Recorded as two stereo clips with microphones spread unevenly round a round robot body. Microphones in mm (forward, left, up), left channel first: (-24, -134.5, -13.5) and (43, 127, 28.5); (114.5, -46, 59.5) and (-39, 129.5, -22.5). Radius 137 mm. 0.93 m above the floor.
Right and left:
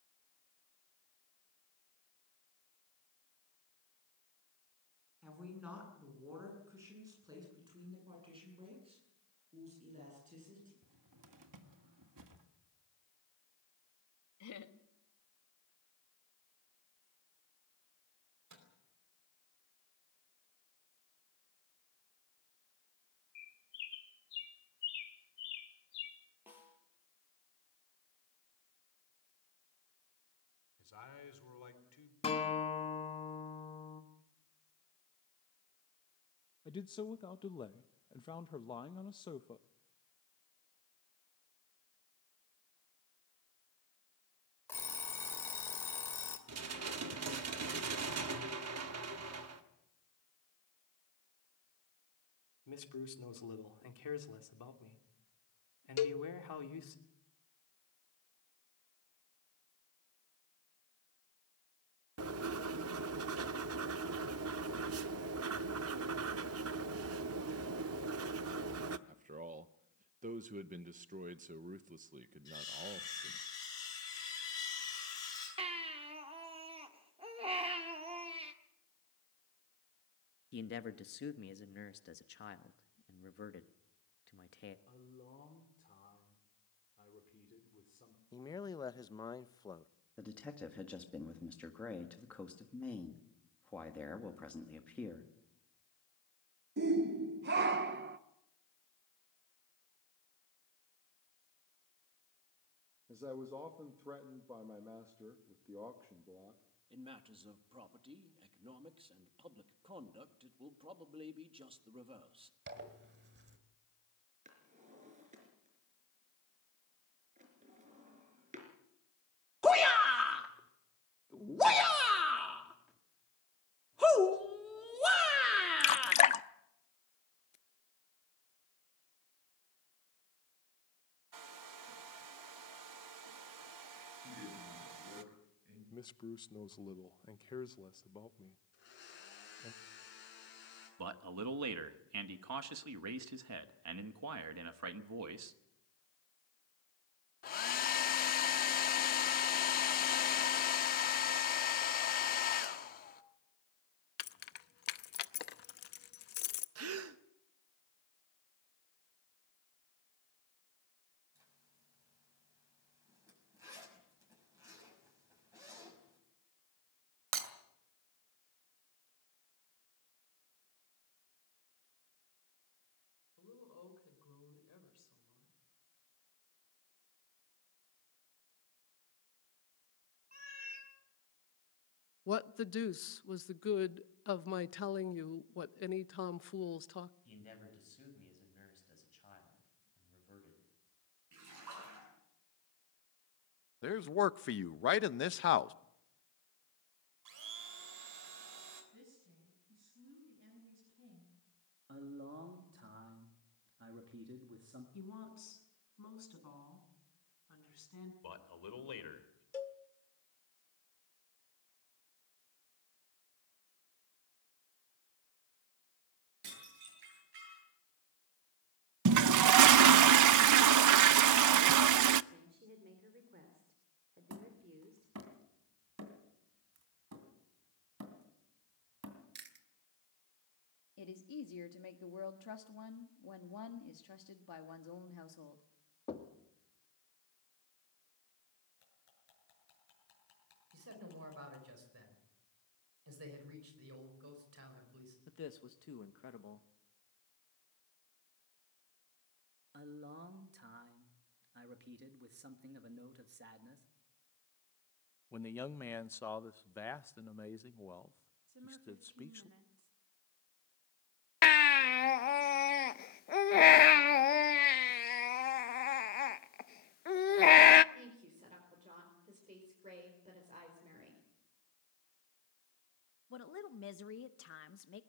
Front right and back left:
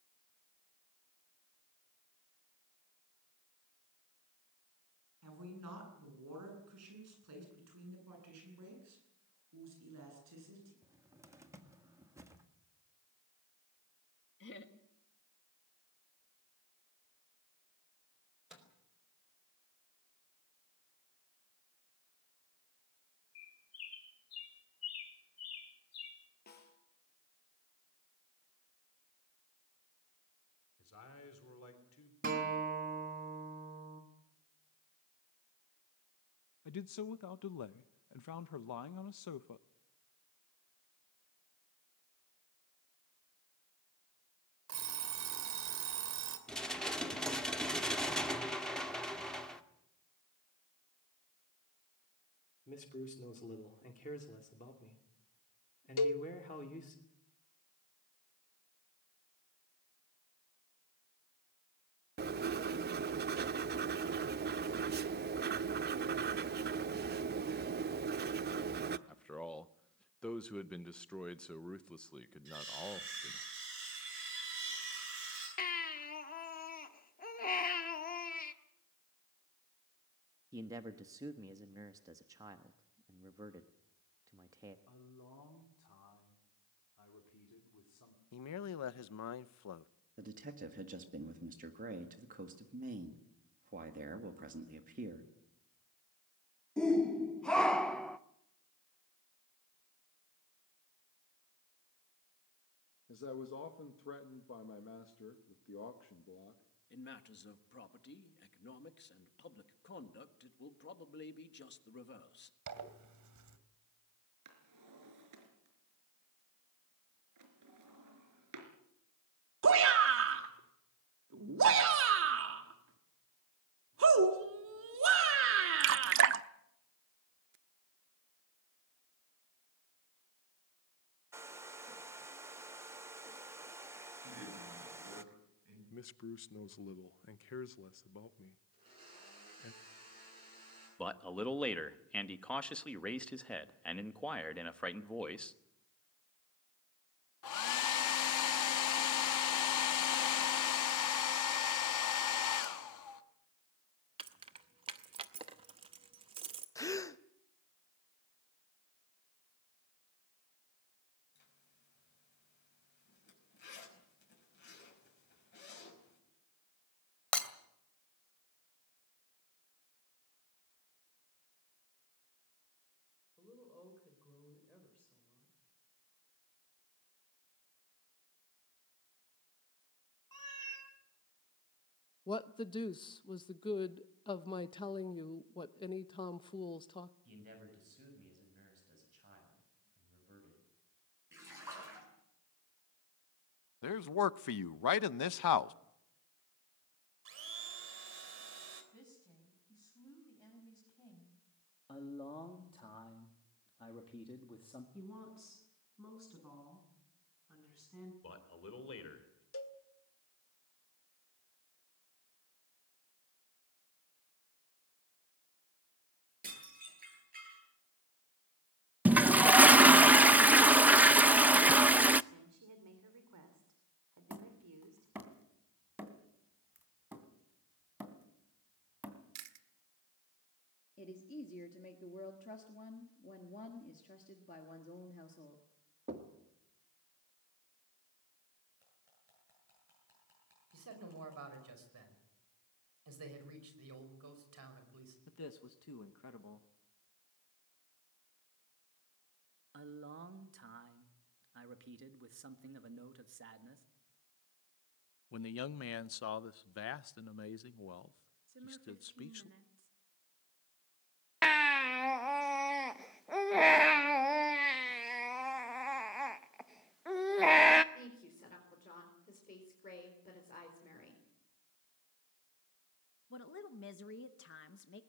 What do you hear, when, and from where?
5.2 s a woman speaking: 165° left, 8.5 m; by 10.7 s 140° left, 10.5 m
10.8 s a cupboard door: 60° left, 1.9 m
14.4 s laughter: 105° right, 1.7 m
18.5 s a microwave: 45° left, 4.5 m
23.4 s a bird: 80° right, 4.5 m
26.5 s a snare drum: 5° right, 5 m
30.8 s a man speaking: 95° right, 4 m
32.2 s a guitar: 175° right, 2.5 m
36.6 s a man speaking: 35° right, 0.6 m
44.7 s an alarm clock: 175° left, 2.5 m
46.5 s dishes clattering: 40° left, 1.6 m
52.7 s a man speaking: 115° right, 2.5 m
56.0 s a cowbell: 75° right, 1.2 m
62.2 s writing: 75° left, 0.7 m
69.1 s a man speaking: 100° left, 0.7 m
72.5 s cutlery clinking: straight behind, 10 m
75.6 s a baby crying: 5° left, 1.5 m
80.5 s a man speaking: 155° right, 0.9 m
84.9 s a man speaking: 45° right, 3 m
88.3 s a man speaking: 40° right, 0.6 m
90.2 s a man speaking: 175° left, 1.6 m
96.8 s a shout: 75° left, 0.8 m
103.1 s a man speaking: 10° right, 1.4 m
106.9 s a man speaking: straight ahead, 1.7 m
112.7 s a zipper: 125° left, 2 m
114.5 s a drawer: 140° left, 4 m
119.6 s a shout: 165° left, 1.4 m
125.8 s dripping: 175° right, 0.5 m
131.3 s a hair dryer: 55° left, 1.2 m
134.2 s a man speaking: 125° left, 8 m
135.9 s a man speaking: 65° right, 0.8 m
138.7 s a blender: 155° right, 7.5 m
141.0 s a man speaking: 45° left, 1.2 m
147.4 s a hair dryer: 50° right, 1.5 m
154.2 s keys jangling: 160° right, 0.7 m
156.8 s a gasp: 35° left, 0.8 m
161.3 s a zipper: 5° right, 5.5 m
167.3 s breaking glass: 35° left, 2 m
173.4 s a woman speaking: 135° right, 4.5 m
180.3 s a cat meowing: 20° left, 2.5 m
182.3 s a woman speaking: 130° right, 0.6 m
187.2 s a man speaking: 170° right, 6.5 m
191.3 s a splash: 50° left, 7 m
193.8 s a man speaking: 70° right, 0.6 m
197.2 s a blender: 100° left, 3.5 m
198.9 s a woman speaking: 25° left, 5.5 m
201.9 s a man speaking: 25° left, 2.0 m
204.9 s a woman speaking: 140° right, 7.5 m
208.2 s a man speaking: 95° right, 3 m
209.5 s a cowbell: 20° right, 1.8 m
216.4 s dishes clattering: 75° left, 10 m
219.1 s a toilet flushing: 60° left, 0.5 m
222.3 s a woman speaking: 135° left, 2.5 m
224.3 s hammering: 45° left, 3 m
229.3 s chewing: 130° left, 1.6 m
231.0 s a woman speaking: 115° right, 1.4 m
236.1 s knocking: 170° right, 1.6 m
238.8 s cutlery clinking: 150° right, 9 m
240.7 s a man speaking: 120° left, 5 m
245.3 s a man speaking: 85° right, 1.0 m
249.7 s a man speaking: 130° left, 1.5 m
255.3 s a man speaking: 45° right, 0.5 m
258.5 s a woman speaking: 115° left, 1.9 m
261.4 s a baby crying: 150° right, 0.5 m
267.9 s a woman speaking: 10° left, 4.5 m
273.3 s a woman speaking: 100° right, 0.9 m